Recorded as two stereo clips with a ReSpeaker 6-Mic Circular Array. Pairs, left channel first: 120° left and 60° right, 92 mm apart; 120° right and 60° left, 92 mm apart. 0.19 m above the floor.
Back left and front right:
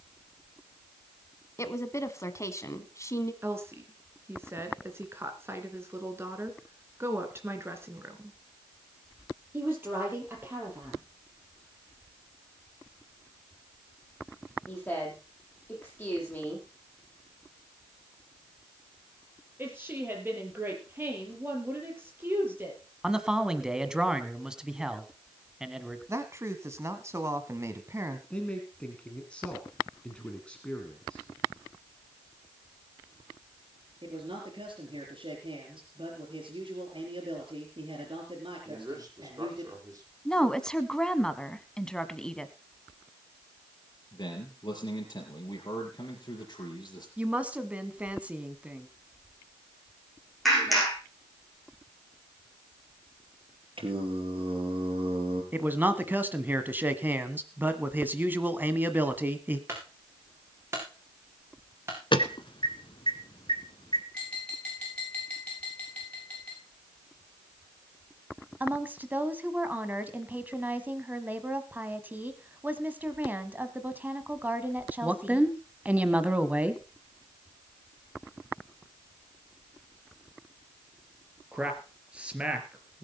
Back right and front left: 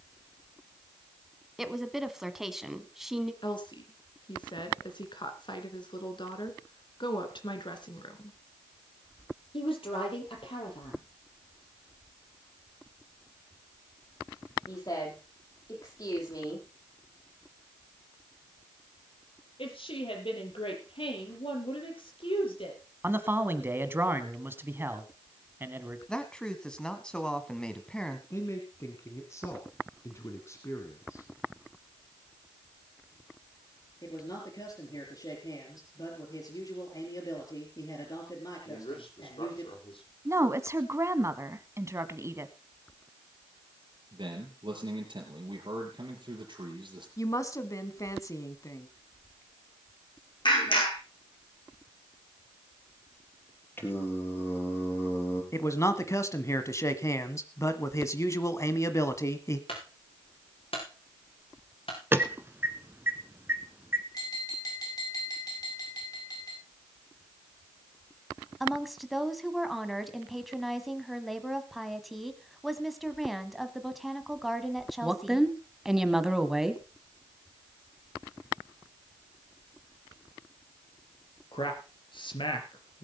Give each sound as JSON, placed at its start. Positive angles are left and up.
{"t": 1.6, "sound": "a woman speaking", "azimuth_deg": 140, "distance_m": 1.3}
{"t": 3.4, "sound": "a woman speaking", "azimuth_deg": -120, "distance_m": 2.5}
{"t": 9.5, "sound": "a woman speaking", "azimuth_deg": -125, "distance_m": 5.5}
{"t": 14.7, "sound": "a woman speaking", "azimuth_deg": -165, "distance_m": 8.5}
{"t": 19.6, "sound": "a woman speaking", "azimuth_deg": -125, "distance_m": 5.5}
{"t": 23.0, "sound": "a man speaking", "azimuth_deg": 15, "distance_m": 1.4}
{"t": 26.1, "sound": "a man speaking", "azimuth_deg": -50, "distance_m": 1.2}
{"t": 28.3, "sound": "a man speaking", "azimuth_deg": -165, "distance_m": 2.0}
{"t": 34.0, "sound": "a man speaking", "azimuth_deg": -80, "distance_m": 4.0}
{"t": 38.6, "sound": "a man speaking", "azimuth_deg": -115, "distance_m": 6.0}
{"t": 40.2, "sound": "a woman speaking", "azimuth_deg": 45, "distance_m": 1.1}
{"t": 44.1, "sound": "a man speaking", "azimuth_deg": 75, "distance_m": 4.0}
{"t": 47.2, "sound": "a woman speaking", "azimuth_deg": -125, "distance_m": 1.4}
{"t": 50.5, "sound": "a clap", "azimuth_deg": -150, "distance_m": 8.0}
{"t": 53.8, "sound": "singing", "azimuth_deg": -55, "distance_m": 3.5}
{"t": 55.5, "sound": "a man speaking", "azimuth_deg": -110, "distance_m": 1.3}
{"t": 59.7, "sound": "a clunk", "azimuth_deg": -125, "distance_m": 6.0}
{"t": 62.1, "sound": "an alarm", "azimuth_deg": 120, "distance_m": 1.3}
{"t": 64.1, "sound": "tapping", "azimuth_deg": -165, "distance_m": 8.5}
{"t": 68.6, "sound": "a woman speaking", "azimuth_deg": -30, "distance_m": 1.2}
{"t": 75.0, "sound": "a woman speaking", "azimuth_deg": -20, "distance_m": 1.0}
{"t": 81.5, "sound": "a man speaking", "azimuth_deg": -135, "distance_m": 3.0}